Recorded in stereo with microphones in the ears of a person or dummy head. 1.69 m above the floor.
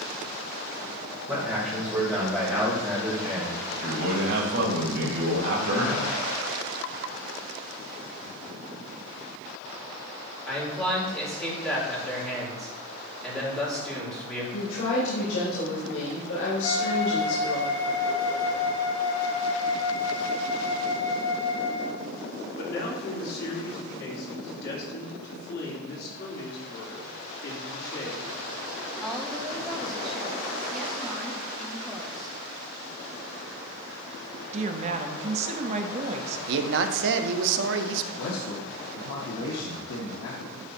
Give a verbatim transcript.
What actions were done by Alexander Chang? You're going to have fun with me. You will have to earn it. I am flying to escape death at their hands, and am thus doomed to be a... You tried to be gentle with me, but I was strange in this world. But now through the series of cases destined to flee this funniest world into shade. All the good opposition. Yes, mine, in chorus. Dear madam, consider my voice. He had not said he was sorry he's... Westwood, the population didn't happen.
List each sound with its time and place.
1.3 s a man speaking: 5° right (ahead or behind), 2.5 m; by 3.6 s 10° right (ahead or behind), 1.2 m
3.7 s a man speaking: 70° right (ahead or behind), 2.5 m
10.5 s a man speaking: 5° left (ahead or behind), 3 m
14.5 s a woman speaking: 85° left, 3.5 m
16.6 s a flute: 80° left, 1.6 m
22.6 s a man speaking: 65° left (ahead or behind), 3 m
29.0 s a woman speaking: 5° left (ahead or behind), 1.5 m
34.5 s a woman speaking: 35° right (ahead or behind), 0.7 m
36.5 s a man speaking: 65° right (ahead or behind), 0.5 m
38.2 s a man speaking: 80° left, 1.3 m